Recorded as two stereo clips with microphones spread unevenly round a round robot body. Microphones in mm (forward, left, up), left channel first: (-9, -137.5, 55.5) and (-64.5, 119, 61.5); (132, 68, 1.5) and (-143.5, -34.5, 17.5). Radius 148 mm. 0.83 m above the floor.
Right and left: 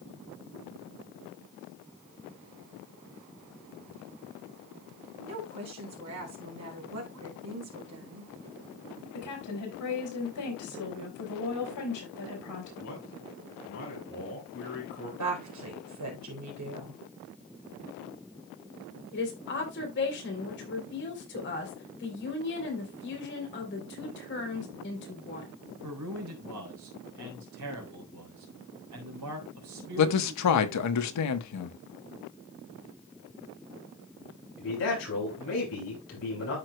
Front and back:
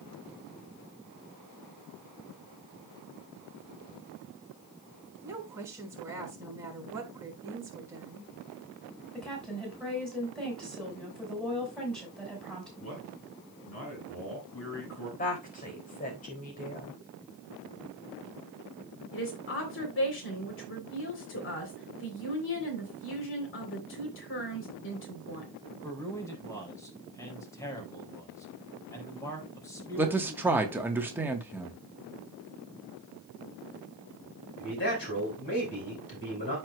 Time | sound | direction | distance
5.2 | a woman speaking | 120° left | 4 m
9.1 | a woman speaking | 65° right | 5 m
12.8 | a man speaking | 25° right | 5 m
15.2 | a woman speaking | 85° left | 4 m
19.1 | a woman speaking | 30° right | 3 m
25.8 | a man speaking | 100° left | 3.5 m
30.0 | a man speaking | 75° right | 1.1 m
34.6 | a man speaking | 35° right | 5.5 m